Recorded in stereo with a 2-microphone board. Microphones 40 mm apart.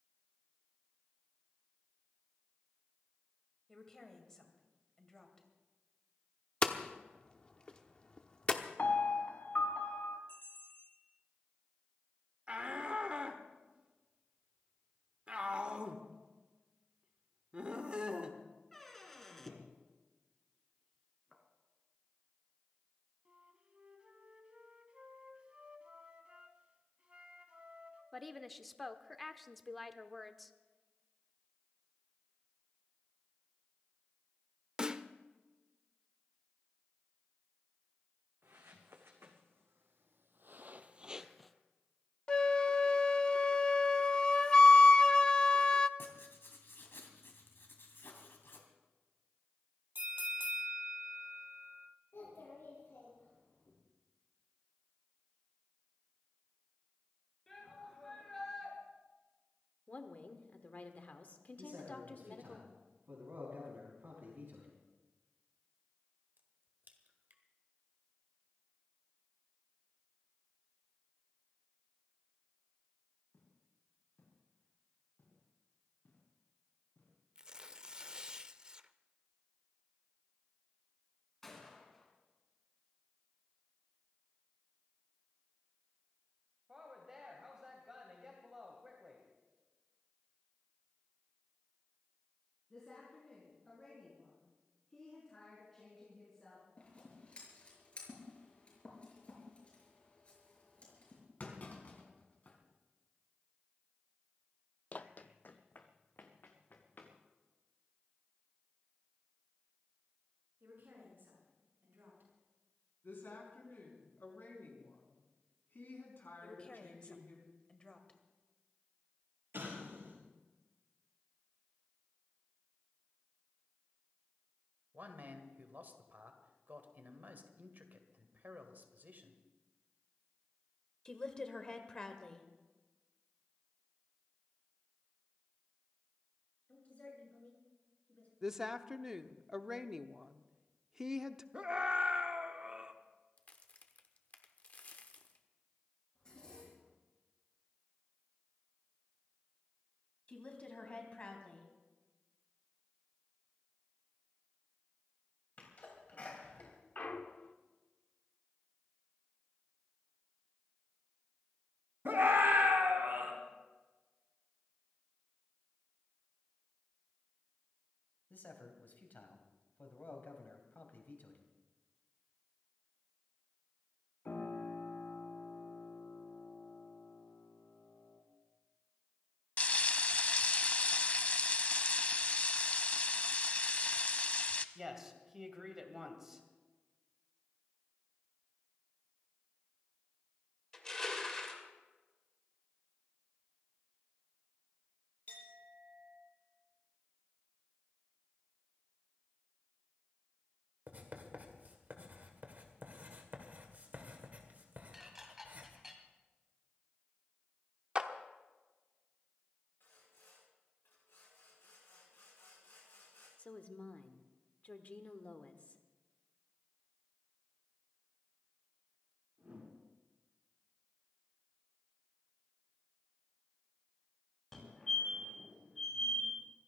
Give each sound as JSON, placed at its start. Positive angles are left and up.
{"t": 3.7, "sound": "a woman speaking", "side_deg": 10, "distance_m": 2.5}
{"t": 6.6, "sound": "hammering", "side_deg": 25, "distance_m": 1.0}
{"t": 8.8, "sound": "a piano", "side_deg": 50, "distance_m": 1.8}
{"t": 10.3, "sound": "a bell", "side_deg": 40, "distance_m": 2.5}
{"t": 12.5, "sound": "a shout", "side_deg": -35, "distance_m": 1.1}
{"t": 18.7, "sound": "a squeak", "side_deg": 5, "distance_m": 2.0}
{"t": 23.2, "sound": "a flute", "side_deg": -30, "distance_m": 1.7}
{"t": 28.1, "sound": "a woman speaking", "side_deg": 0, "distance_m": 0.9}
{"t": 34.8, "sound": "a snare drum", "side_deg": -20, "distance_m": 0.6}
{"t": 38.4, "sound": "footsteps", "side_deg": -80, "distance_m": 3.0}
{"t": 42.3, "sound": "a flute", "side_deg": 20, "distance_m": 0.5}
{"t": 46.0, "sound": "writing", "side_deg": 75, "distance_m": 2.5}
{"t": 50.0, "sound": "a bell", "side_deg": -55, "distance_m": 2.0}
{"t": 52.1, "sound": "a child speaking", "side_deg": 85, "distance_m": 9.5}
{"t": 57.5, "sound": "a shout", "side_deg": 10, "distance_m": 9.0}
{"t": 59.9, "sound": "a woman speaking", "side_deg": 40, "distance_m": 1.6}
{"t": 61.6, "sound": "a man speaking", "side_deg": -70, "distance_m": 5.0}
{"t": 66.4, "sound": "a crack", "side_deg": -55, "distance_m": 1.6}
{"t": 73.3, "sound": "footsteps", "side_deg": 60, "distance_m": 7.5}
{"t": 77.3, "sound": "tearing paper", "side_deg": -25, "distance_m": 0.5}
{"t": 81.4, "sound": "a gunshot", "side_deg": 10, "distance_m": 4.0}
{"t": 86.7, "sound": "a woman speaking", "side_deg": -15, "distance_m": 2.5}
{"t": 92.7, "sound": "a woman speaking", "side_deg": 10, "distance_m": 5.5}
{"t": 96.8, "sound": "scissors", "side_deg": 30, "distance_m": 6.0}
{"t": 101.4, "sound": "a clunk", "side_deg": 45, "distance_m": 3.5}
{"t": 104.9, "sound": "running footsteps", "side_deg": 45, "distance_m": 0.7}
{"t": 110.6, "sound": "a woman speaking", "side_deg": -65, "distance_m": 7.0}
{"t": 113.0, "sound": "a woman speaking", "side_deg": 65, "distance_m": 5.5}
{"t": 116.4, "sound": "a woman speaking", "side_deg": 25, "distance_m": 1.9}
{"t": 119.5, "sound": "an explosion", "side_deg": -80, "distance_m": 8.5}
{"t": 124.9, "sound": "a man speaking", "side_deg": -55, "distance_m": 2.0}
{"t": 131.1, "sound": "a woman speaking", "side_deg": 20, "distance_m": 1.4}
{"t": 136.7, "sound": "a woman speaking", "side_deg": 40, "distance_m": 8.0}
{"t": 138.4, "sound": "a woman speaking", "side_deg": -15, "distance_m": 0.7}
{"t": 141.5, "sound": "a scream", "side_deg": -30, "distance_m": 1.0}
{"t": 143.4, "sound": "a crack", "side_deg": 40, "distance_m": 1.2}
{"t": 146.2, "sound": "a zipper", "side_deg": 20, "distance_m": 9.5}
{"t": 150.3, "sound": "a woman speaking", "side_deg": 35, "distance_m": 3.0}
{"t": 155.6, "sound": "a sneeze", "side_deg": 40, "distance_m": 3.0}
{"t": 156.9, "sound": "a clunk", "side_deg": 40, "distance_m": 0.9}
{"t": 162.1, "sound": "a scream", "side_deg": -70, "distance_m": 4.5}
{"t": 168.3, "sound": "a man speaking", "side_deg": 55, "distance_m": 2.5}
{"t": 174.2, "sound": "a piano", "side_deg": 75, "distance_m": 5.0}
{"t": 179.6, "sound": "frying", "side_deg": 40, "distance_m": 0.6}
{"t": 184.8, "sound": "a man speaking", "side_deg": -10, "distance_m": 2.5}
{"t": 190.7, "sound": "crushing", "side_deg": 20, "distance_m": 2.5}
{"t": 195.3, "sound": "a clink", "side_deg": 45, "distance_m": 9.0}
{"t": 200.9, "sound": "writing", "side_deg": -50, "distance_m": 2.0}
{"t": 204.9, "sound": "dishes clattering", "side_deg": -10, "distance_m": 2.5}
{"t": 207.9, "sound": "a clap", "side_deg": -30, "distance_m": 1.0}
{"t": 209.8, "sound": "sawing", "side_deg": 85, "distance_m": 10.0}
{"t": 213.4, "sound": "a woman speaking", "side_deg": 35, "distance_m": 1.2}
{"t": 219.4, "sound": "a whoosh", "side_deg": -45, "distance_m": 6.5}
{"t": 224.5, "sound": "a fire alarm", "side_deg": 10, "distance_m": 6.0}